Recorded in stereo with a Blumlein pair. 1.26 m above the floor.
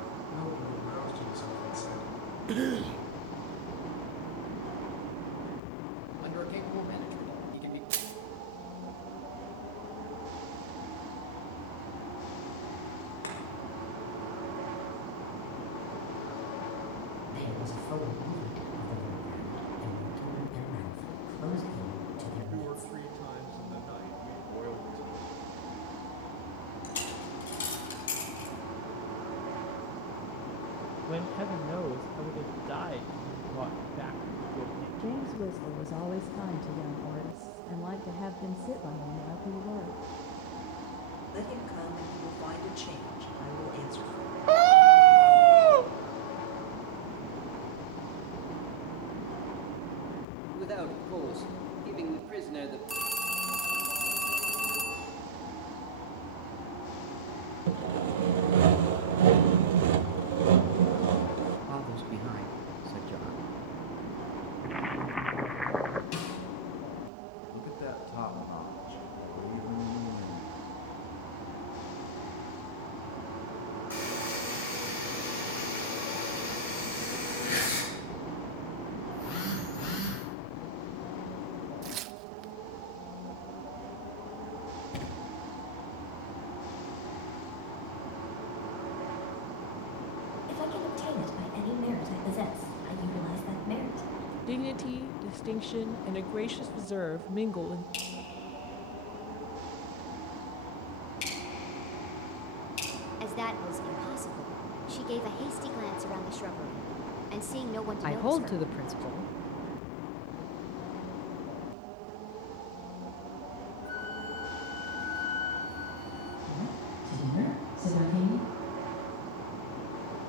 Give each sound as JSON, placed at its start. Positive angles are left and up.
{"t": 0.3, "sound": "a man speaking", "azimuth_deg": 30, "distance_m": 10.0}
{"t": 2.5, "sound": "a cough", "azimuth_deg": -30, "distance_m": 0.6}
{"t": 6.2, "sound": "a man speaking", "azimuth_deg": 60, "distance_m": 1.8}
{"t": 7.9, "sound": "crushing", "azimuth_deg": -50, "distance_m": 1.7}
{"t": 13.2, "sound": "chopping", "azimuth_deg": 70, "distance_m": 4.0}
{"t": 17.3, "sound": "a man speaking", "azimuth_deg": 35, "distance_m": 9.0}
{"t": 22.5, "sound": "a man speaking", "azimuth_deg": -45, "distance_m": 2.5}
{"t": 26.8, "sound": "a dropped coin", "azimuth_deg": 65, "distance_m": 3.5}
{"t": 31.1, "sound": "a man speaking", "azimuth_deg": -5, "distance_m": 1.0}
{"t": 35.0, "sound": "a woman speaking", "azimuth_deg": 15, "distance_m": 1.3}
{"t": 41.3, "sound": "a woman speaking", "azimuth_deg": 40, "distance_m": 5.0}
{"t": 44.5, "sound": "a scream", "azimuth_deg": -45, "distance_m": 0.5}
{"t": 50.5, "sound": "a man speaking", "azimuth_deg": -15, "distance_m": 3.0}
{"t": 52.9, "sound": "a phone ringing", "azimuth_deg": 0, "distance_m": 2.5}
{"t": 57.7, "sound": "sawing", "azimuth_deg": -55, "distance_m": 1.4}
{"t": 61.7, "sound": "a man speaking", "azimuth_deg": -35, "distance_m": 1.9}
{"t": 64.6, "sound": "boiling", "azimuth_deg": 0, "distance_m": 0.9}
{"t": 66.1, "sound": "a snare drum", "azimuth_deg": 45, "distance_m": 7.0}
{"t": 67.5, "sound": "a man speaking", "azimuth_deg": 55, "distance_m": 1.1}
{"t": 73.9, "sound": "a buzzer", "azimuth_deg": 70, "distance_m": 8.0}
{"t": 79.1, "sound": "a phone buzzing", "azimuth_deg": 50, "distance_m": 7.5}
{"t": 81.8, "sound": "tearing paper", "azimuth_deg": -35, "distance_m": 0.6}
{"t": 84.9, "sound": "a thud", "azimuth_deg": 25, "distance_m": 5.0}
{"t": 90.5, "sound": "a woman speaking", "azimuth_deg": 45, "distance_m": 7.0}
{"t": 94.5, "sound": "a woman speaking", "azimuth_deg": 15, "distance_m": 0.7}
{"t": 97.9, "sound": "dripping", "azimuth_deg": 45, "distance_m": 8.0}
{"t": 103.2, "sound": "a woman speaking", "azimuth_deg": 5, "distance_m": 1.6}
{"t": 108.0, "sound": "a man speaking", "azimuth_deg": 30, "distance_m": 0.5}
{"t": 113.8, "sound": "a flute", "azimuth_deg": 40, "distance_m": 5.5}
{"t": 116.5, "sound": "a woman speaking", "azimuth_deg": 65, "distance_m": 8.0}